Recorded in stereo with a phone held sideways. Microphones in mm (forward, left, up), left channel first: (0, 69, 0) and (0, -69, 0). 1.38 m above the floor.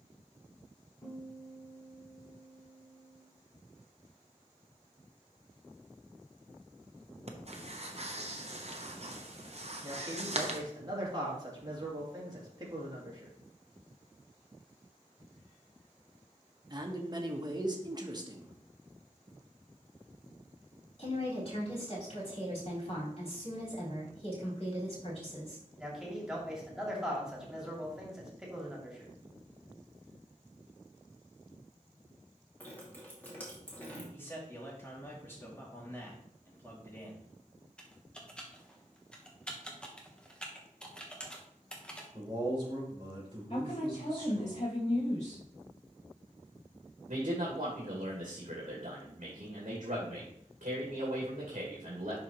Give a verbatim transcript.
That makes another thought of such miserable things as pickles and undershirt. And in many ways, interesting. Kinraid had turned his steps towards Haytersbank Farm as soon as ever he had completed his purchases. Now, Katie, don't waste another thought on such miserable things as pickles and undershirt. He set the electron microscope up on that and plugged it in. The walls were mud, the roof How can I tell him this heavy news? They did not want me to learn the secret of their diamond making, and they drugged me, carried me away from the cave, and left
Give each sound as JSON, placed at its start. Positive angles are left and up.
{"t": 1.0, "sound": "a guitar", "side_deg": 15, "distance_m": 4.5}
{"t": 7.3, "sound": "breathing", "side_deg": -50, "distance_m": 0.9}
{"t": 9.8, "sound": "a man speaking", "side_deg": -30, "distance_m": 2.5}
{"t": 16.7, "sound": "a man speaking", "side_deg": -30, "distance_m": 1.2}
{"t": 21.0, "sound": "a woman speaking", "side_deg": 50, "distance_m": 4.5}
{"t": 25.8, "sound": "a man speaking", "side_deg": -5, "distance_m": 2.5}
{"t": 32.6, "sound": "dripping", "side_deg": 15, "distance_m": 2.5}
{"t": 34.1, "sound": "a man speaking", "side_deg": 15, "distance_m": 2.5}
{"t": 37.8, "sound": "typing on a keyboard", "side_deg": 5, "distance_m": 1.2}
{"t": 42.1, "sound": "a man speaking", "side_deg": -35, "distance_m": 3.5}
{"t": 43.5, "sound": "a woman speaking", "side_deg": 55, "distance_m": 2.5}
{"t": 47.1, "sound": "a man speaking", "side_deg": -55, "distance_m": 2.0}